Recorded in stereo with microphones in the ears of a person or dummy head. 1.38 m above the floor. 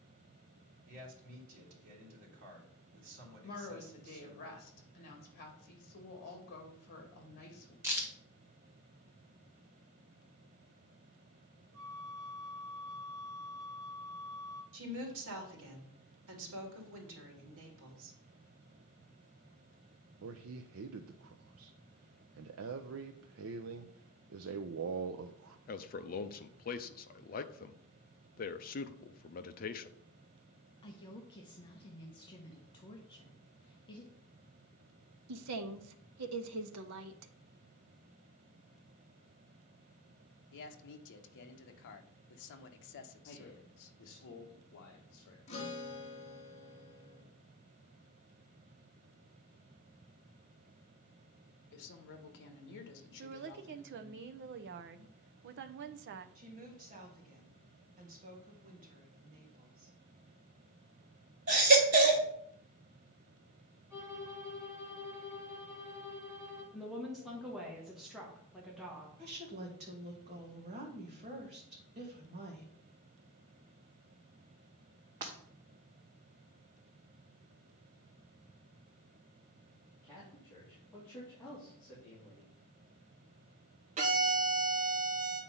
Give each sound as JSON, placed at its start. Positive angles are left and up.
{"t": 0.9, "sound": "a man speaking", "side_deg": -60, "distance_m": 3.0}
{"t": 3.4, "sound": "a woman speaking", "side_deg": 45, "distance_m": 2.5}
{"t": 7.8, "sound": "a crack", "side_deg": -15, "distance_m": 2.0}
{"t": 11.7, "sound": "a flute", "side_deg": -75, "distance_m": 0.9}
{"t": 14.7, "sound": "a woman speaking", "side_deg": -65, "distance_m": 3.0}
{"t": 20.2, "sound": "a man speaking", "side_deg": -65, "distance_m": 0.6}
{"t": 25.7, "sound": "a man speaking", "side_deg": 40, "distance_m": 0.6}
{"t": 30.8, "sound": "a woman speaking", "side_deg": 25, "distance_m": 1.0}
{"t": 35.3, "sound": "a woman speaking", "side_deg": -75, "distance_m": 1.1}
{"t": 40.5, "sound": "a man speaking", "side_deg": 55, "distance_m": 1.0}
{"t": 43.2, "sound": "a man speaking", "side_deg": 55, "distance_m": 1.1}
{"t": 45.5, "sound": "a guitar", "side_deg": 30, "distance_m": 1.8}
{"t": 51.7, "sound": "a woman speaking", "side_deg": 55, "distance_m": 1.4}
{"t": 53.2, "sound": "a woman speaking", "side_deg": -55, "distance_m": 0.7}
{"t": 56.4, "sound": "a woman speaking", "side_deg": -40, "distance_m": 2.0}
{"t": 61.5, "sound": "a baby crying", "side_deg": -25, "distance_m": 0.9}
{"t": 63.9, "sound": "a violin", "side_deg": -15, "distance_m": 2.5}
{"t": 66.7, "sound": "a woman speaking", "side_deg": -5, "distance_m": 1.7}
{"t": 69.2, "sound": "a woman speaking", "side_deg": -40, "distance_m": 2.0}
{"t": 75.2, "sound": "breaking glass", "side_deg": -15, "distance_m": 1.1}
{"t": 80.0, "sound": "a man speaking", "side_deg": 10, "distance_m": 3.0}
{"t": 84.0, "sound": "a violin", "side_deg": -40, "distance_m": 1.1}